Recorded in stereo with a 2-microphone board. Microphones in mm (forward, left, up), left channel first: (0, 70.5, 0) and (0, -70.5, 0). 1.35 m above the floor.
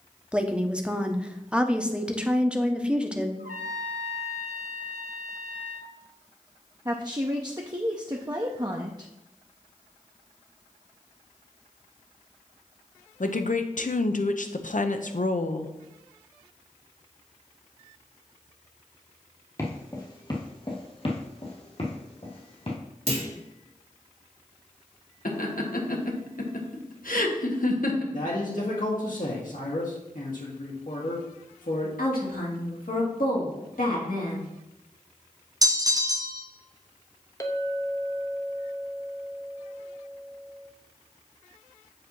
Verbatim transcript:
Blakeney was gone, obviously to try and join the fugitive. Hath she reached the keys to play upon it? Like a great tune to which the planets roll. That is difficult to say, Cyrus, answered the reporter, for out upon you for a bold, bad man.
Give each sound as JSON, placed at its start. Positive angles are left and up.
{"t": 0.3, "sound": "a woman speaking", "side_deg": -5, "distance_m": 0.7}
{"t": 3.4, "sound": "a trumpet", "side_deg": -75, "distance_m": 1.2}
{"t": 6.8, "sound": "a woman speaking", "side_deg": -30, "distance_m": 0.6}
{"t": 13.2, "sound": "a woman speaking", "side_deg": 65, "distance_m": 0.6}
{"t": 19.6, "sound": "footsteps", "side_deg": 20, "distance_m": 1.6}
{"t": 23.1, "sound": "a clunk", "side_deg": -50, "distance_m": 2.0}
{"t": 25.2, "sound": "laughter", "side_deg": 80, "distance_m": 1.4}
{"t": 28.1, "sound": "a man speaking", "side_deg": 70, "distance_m": 1.6}
{"t": 32.0, "sound": "a woman speaking", "side_deg": 90, "distance_m": 2.5}
{"t": 35.6, "sound": "a bell", "side_deg": -25, "distance_m": 0.6}
{"t": 37.4, "sound": "a clink", "side_deg": 20, "distance_m": 0.7}